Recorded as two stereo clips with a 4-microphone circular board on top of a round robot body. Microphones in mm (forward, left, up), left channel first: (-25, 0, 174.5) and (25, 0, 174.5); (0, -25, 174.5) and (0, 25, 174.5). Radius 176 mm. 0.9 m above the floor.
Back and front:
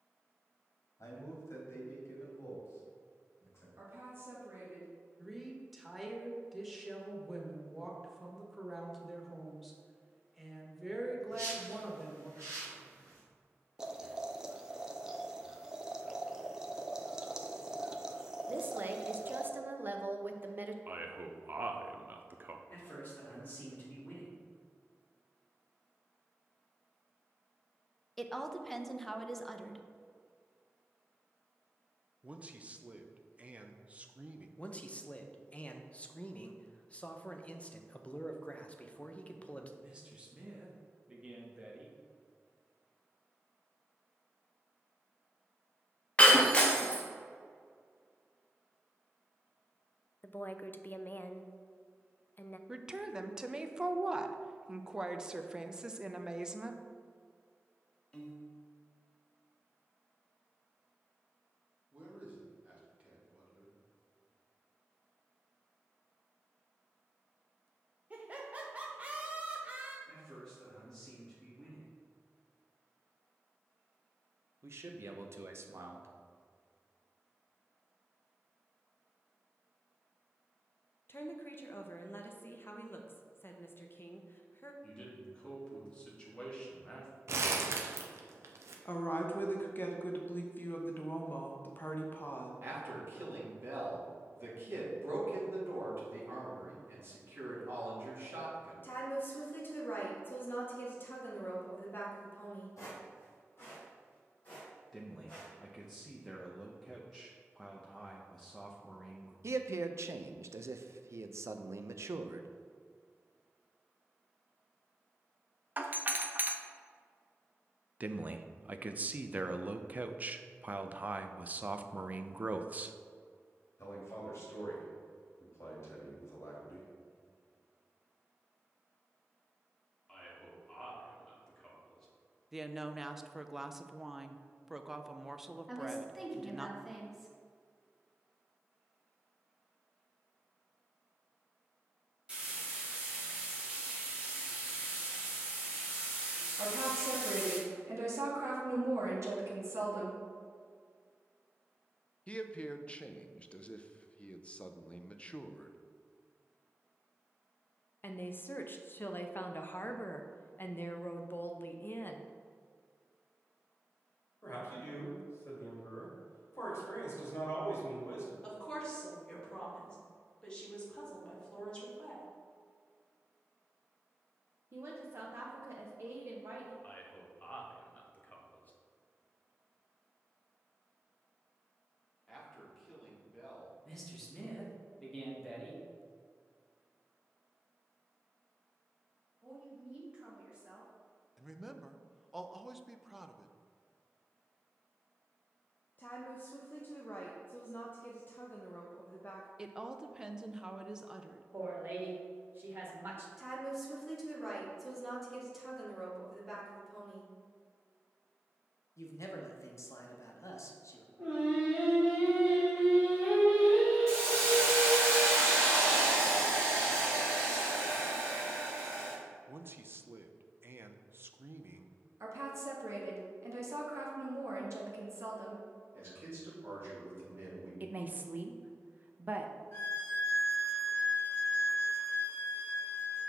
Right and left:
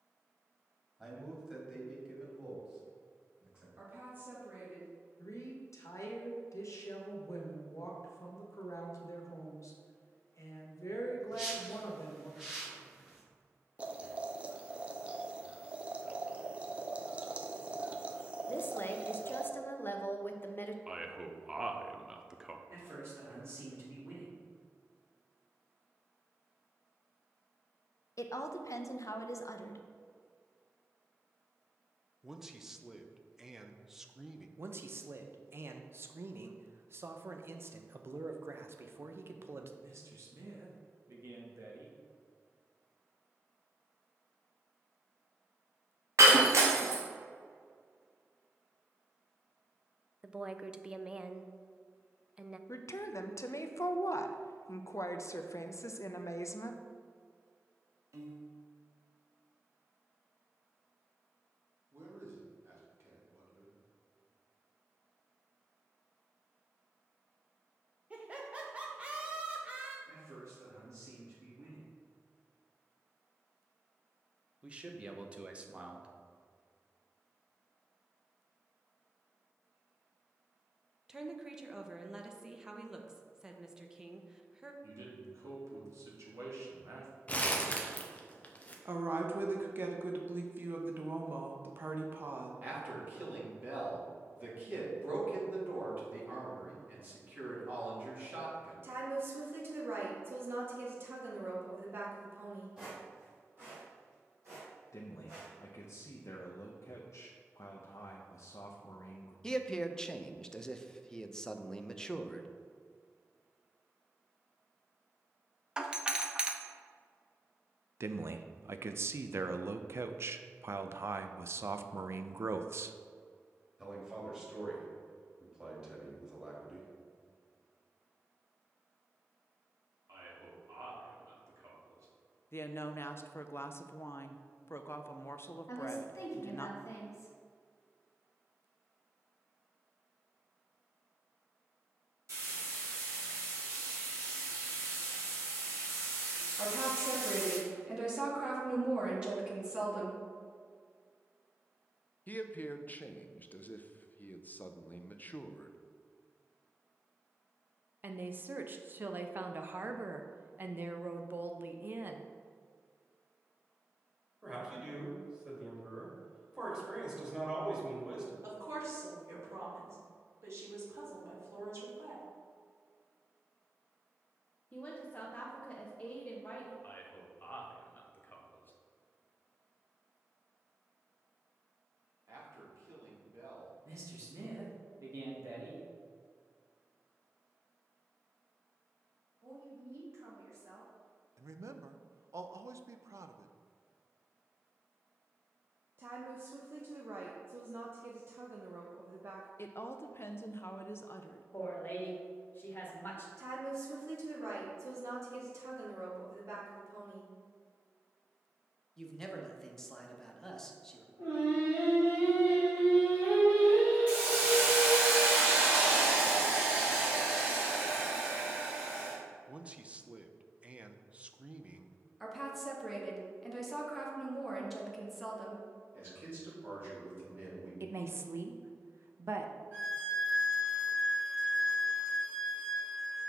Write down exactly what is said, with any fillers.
I move that they be given holes. Our paths separated. Three tired, disheveled women walked from the corral to their homes, and very glad one of them was. This lake is just on a level with the Medi- I hope I am not the cause. At first, the nuns seemed to be winning. It all depends on how it is uttered. Once he slid, Anne, screaming. Once he slid, Anne, screaming, saw for an instant a blur of grass before he could pull it. Mister Smith, began Betty. The boy grew to be a man, and then... Return them to me for what? Inquired Sir Francis in amazement. Where is it? Asked Ted, wondering. At first, the nuns seemed to be winning. We should be able to, I smiled. Turn the creature over and let us see how he looks, said Mister King. Her... You didn't cope with the situation after. Arrived where they could get a good oblique view of the Duomo, the party paused. After killing Bell, the kid broke in the door to the armory and secured Ollinger's shotgun. Tad moved swiftly to the right so as not to get a tug on the rope over the back of the pony. Dimly, I could see there a low couch, piled high with soft marine. He appeared changed, as if he had suddenly matured. Dimly, I could see there a low couch, piled high with soft marine growths. Telling father's story, replied Teddy with alacrity. I hope I am not the cause. The unknown asked for a glass of wine, broke off a morsel of I bread. I was thinking about not... things. Our paths separated, and I saw Kraft no more and Judkins seldom. He appeared changed, as if he had suddenly matured. And they searched till they found a harbor, and there rode boldly in. Perhaps you do, said the Emperor, for experience does not always mean wisdom. Of course, Sylvia promised, but she was puzzled by Flora's reply. He went to South Africa as aid and right. I hope I am not the cause. After killing Bell, Mister Smith, began Betty. Oh, you needn't trouble yourself. And remember, I'll always be proud of it. Tad moved swiftly to the right, so as not to get a tug on the rope over the back. It all depends on how it is uttered. Poor lady. She has much. Tad moved swiftly to the right, so as not to get a tug on the rope over the back of the pony. You've never let things slide about us, she... Once he slid, Anne, screaming... Our paths separated, and I saw Kraft no more and Judkins seldom. As Kit's departure with the men we... It may sleep, but...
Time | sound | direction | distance
1.0 | a man speaking | 170° left | 2.0 m
3.8 | a woman speaking | 40° left | 1.6 m
5.2 | a woman speaking | 90° right | 1.4 m
11.3 | a whoosh | 15° left | 2 m
13.8 | boiling | 65° left | 0.9 m
18.5 | a woman speaking | 45° right | 0.7 m
20.9 | a man speaking | 20° left | 0.7 m
22.7 | a man speaking | 125° left | 2.5 m
28.2 | a woman speaking | 95° right | 0.6 m
32.2 | a man speaking | 15° left | 0.8 m
34.6 | a man speaking | 120° left | 0.7 m
39.8 | a man speaking | 70° left | 1.4 m
46.2 | breaking glass | 115° left | 0.8 m
50.2 | a woman speaking | 155° left | 0.6 m
52.7 | a woman speaking | 75° right | 0.6 m
58.1 | a piano | 110° left | 1.0 m
61.9 | a man speaking | 60° left | 2.5 m
68.1 | laughter | 40° left | 1.1 m
70.1 | a man speaking | 100° left | 2.5 m
74.6 | a man speaking | 25° left | 0.9 m
81.1 | a woman speaking | 165° left | 1.0 m
84.8 | a man speaking | 110° left | 1.6 m
87.3 | crumpling | 25° right | 0.6 m
88.8 | a woman speaking | 135° left | 0.8 m
92.6 | a man speaking | 35° left | 2 m
98.8 | a woman speaking | 135° left | 1.3 m
102.8 | footsteps | 165° left | 1.8 m
104.9 | a man speaking | 90° right | 0.7 m
109.4 | a man speaking | 15° right | 0.6 m
115.8 | a doorbell | 25° left | 0.9 m
118.0 | a man speaking | 55° left | 0.5 m
123.8 | a man speaking | 165° left | 2.5 m
130.1 | a man speaking | 100° left | 2.5 m
132.5 | a woman speaking | 80° right | 0.6 m
135.7 | a woman speaking | 85° right | 1.8 m
142.3 | frying | 65° left | 2.5 m
146.6 | a woman speaking | 20° left | 2 m
152.3 | a man speaking | 125° right | 0.6 m
158.0 | a woman speaking | 135° left | 0.7 m
164.4 | a man speaking | 160° left | 2.5 m
168.4 | a woman speaking | 110° left | 2 m
174.7 | a woman speaking | 25° right | 0.9 m
176.8 | a man speaking | 135° right | 1.4 m
182.3 | a man speaking | 95° left | 2 m
183.8 | a man speaking | 100° left | 2 m
189.4 | a woman speaking | 70° left | 2 m
191.4 | a man speaking | 85° left | 0.6 m
196.0 | a woman speaking | 130° left | 0.7 m
199.6 | a woman speaking | 70° right | 0.6 m
201.5 | a woman speaking | 40° right | 1.5 m
203.4 | a woman speaking | 90° left | 2.5 m
209.0 | a man speaking | 170° right | 1.0 m
211.2 | singing | 70° left | 0.8 m
214.1 | a hiss | 30° left | 2.5 m
219.5 | a man speaking | 30° left | 0.6 m
222.2 | a woman speaking | straight ahead | 1.6 m
225.9 | a man speaking | 40° left | 2.5 m
227.8 | a woman speaking | 55° left | 0.7 m
229.7 | a violin | 145° left | 1.3 m